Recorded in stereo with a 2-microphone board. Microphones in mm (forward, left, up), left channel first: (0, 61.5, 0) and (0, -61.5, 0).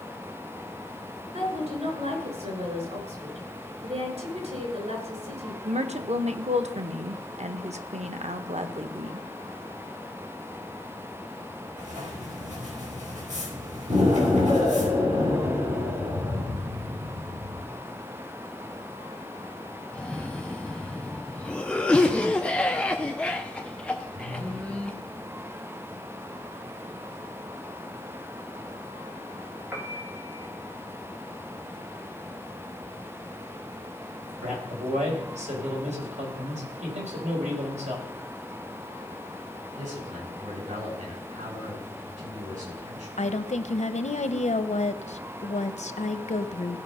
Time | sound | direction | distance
1.3 | a woman speaking | 65° right (ahead or behind) | 4 m
5.7 | a woman speaking | 65° right (ahead or behind) | 0.8 m
11.8 | writing | 80° right | 4.5 m
13.9 | an explosion | 80° right | 4.5 m
19.9 | a cough | 10° left (ahead or behind) | 0.6 m
23.9 | a whoosh | 65° right (ahead or behind) | 5 m
29.7 | a piano | 15° right (ahead or behind) | 1.6 m
34.4 | a man speaking | 70° right (ahead or behind) | 4.5 m
39.8 | a man speaking | 80° right | 8.5 m
43.2 | a woman speaking | 70° left (ahead or behind) | 0.7 m